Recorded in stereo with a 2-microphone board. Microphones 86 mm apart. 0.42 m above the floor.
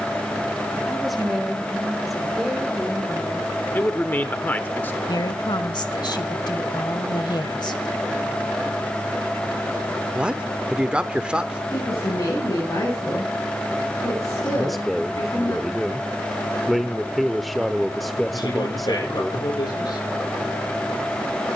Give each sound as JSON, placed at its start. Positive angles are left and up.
{"t": 0.9, "sound": "a woman speaking", "side_deg": 0, "distance_m": 7.0}
{"t": 3.7, "sound": "a man speaking", "side_deg": 20, "distance_m": 1.1}
{"t": 5.1, "sound": "a woman speaking", "side_deg": 60, "distance_m": 1.6}
{"t": 10.2, "sound": "a man speaking", "side_deg": -15, "distance_m": 0.8}
{"t": 11.7, "sound": "a woman speaking", "side_deg": 45, "distance_m": 8.5}
{"t": 14.6, "sound": "a man speaking", "side_deg": 0, "distance_m": 0.9}
{"t": 18.3, "sound": "a man speaking", "side_deg": 60, "distance_m": 9.5}